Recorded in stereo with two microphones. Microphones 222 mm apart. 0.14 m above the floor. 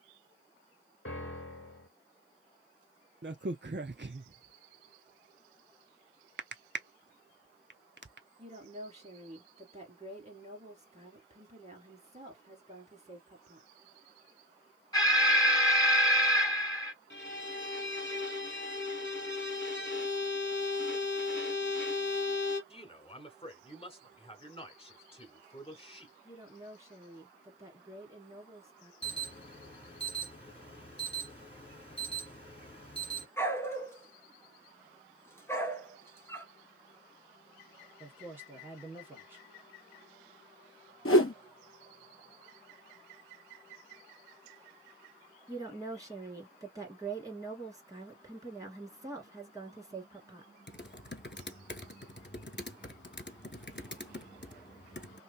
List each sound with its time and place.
1.1 s a piano: 60° left (ahead or behind), 0.9 m
3.2 s a crack: 55° right (ahead or behind), 0.5 m
8.4 s a woman speaking: 30° right (ahead or behind), 2.5 m
14.9 s an alarm: 15° left (ahead or behind), 2.5 m
17.1 s a violin: 55° left (ahead or behind), 1.3 m
22.7 s a man speaking: 25° left (ahead or behind), 1.2 m
26.2 s a woman speaking: 15° right (ahead or behind), 1.5 m
29.0 s an alarm: 25° left (ahead or behind), 2.5 m
33.4 s a dog barking: 10° left (ahead or behind), 1.1 m
38.0 s a man speaking: 10° right (ahead or behind), 1.4 m
41.0 s a whoosh: 75° left (ahead or behind), 0.7 m
45.5 s a woman speaking: 15° right (ahead or behind), 1.6 m
50.7 s typing on a keyboard: 50° left (ahead or behind), 0.6 m